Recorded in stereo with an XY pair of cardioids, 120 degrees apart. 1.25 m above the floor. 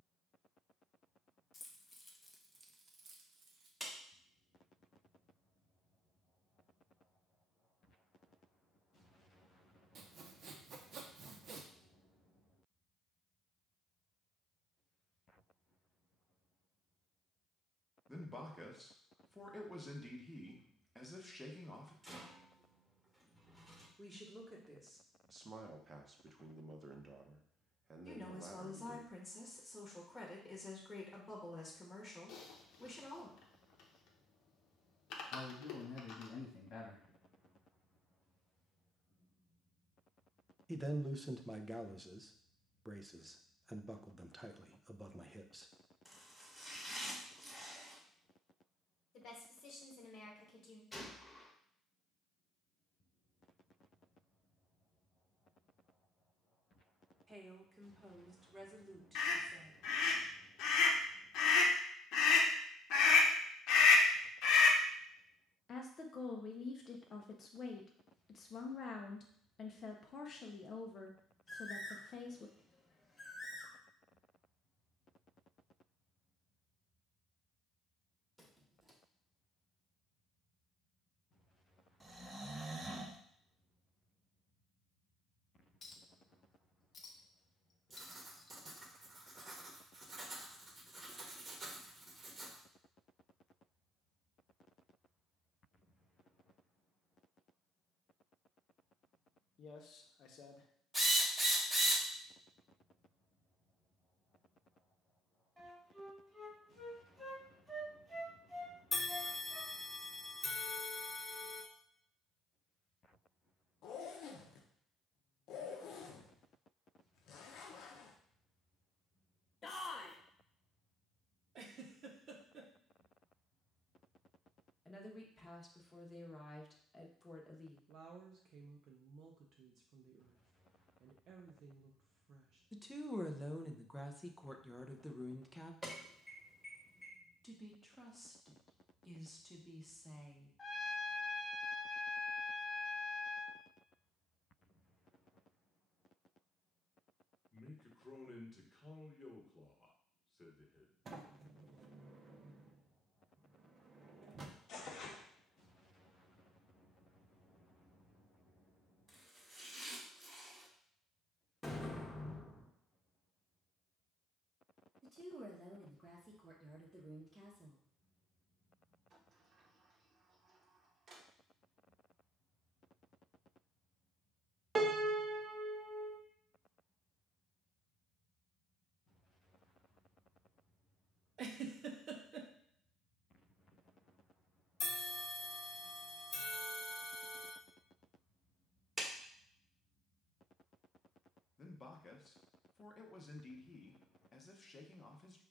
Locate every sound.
1.5 s keys jangling: 30° left, 1.0 m; by 3.7 s 75° right, 1.0 m
3.8 s a clap: 15° right, 1.5 m
9.9 s sawing: 50° right, 0.7 m
18.1 s a man speaking: 5° left, 1.0 m
22.0 s a rattle: 10° right, 1.3 m
24.0 s a woman speaking: 10° right, 1.2 m
25.3 s a man speaking: 30° right, 0.8 m
28.0 s a woman speaking: 10° left, 1.2 m
32.3 s typing on a keyboard: 70° left, 0.8 m
35.3 s a man speaking: 55° left, 1.5 m
40.7 s a man speaking: 10° right, 0.5 m
46.0 s chopping: 15° right, 1.6 m
49.1 s a woman speaking: 60° left, 1.2 m
50.9 s a gunshot: 5° left, 1.2 m
57.3 s a woman speaking: 15° right, 1.1 m
59.1 s a scream: 70° left, 0.8 m
65.7 s a woman speaking: 35° left, 0.6 m
71.5 s a bird: 20° left, 1.2 m
78.4 s a squeak: straight ahead, 1.3 m
82.0 s snoring: 15° right, 0.8 m
85.8 s a clink: 35° left, 0.8 m
87.9 s writing: 30° right, 1.1 m
99.6 s a man speaking: 60° left, 0.8 m
100.9 s a drill: 5° right, 1.1 m
105.6 s a flute: 10° right, 1.6 m
108.9 s a bell: 20° left, 0.6 m
113.8 s a zipper: 70° left, 0.6 m
119.6 s a shout: 35° left, 0.8 m
121.5 s a giggle: 45° right, 0.8 m
124.8 s a woman speaking: 15° left, 1.0 m
127.9 s a woman speaking: 60° right, 0.5 m
132.7 s a woman speaking: 5° left, 0.6 m
135.8 s an alarm: 10° right, 1.4 m
137.4 s a woman speaking: straight ahead, 1.0 m
140.6 s a trumpet: 20° left, 0.9 m
147.5 s a man speaking: 25° left, 1.1 m
151.1 s a sliding door: 35° right, 0.7 m
154.7 s tearing paper: 55° left, 0.9 m
159.1 s chopping: 25° right, 1.4 m
161.6 s an explosion: 15° left, 1.1 m
165.0 s a woman speaking: 25° right, 0.9 m
169.1 s a sliding door: 45° right, 0.9 m
174.8 s a piano: 30° right, 0.5 m
181.4 s a giggle: 50° right, 0.6 m
184.8 s a bell: 55° left, 1.3 m
189.0 s a clap: 15° right, 1.2 m
191.6 s a man speaking: 30° left, 0.9 m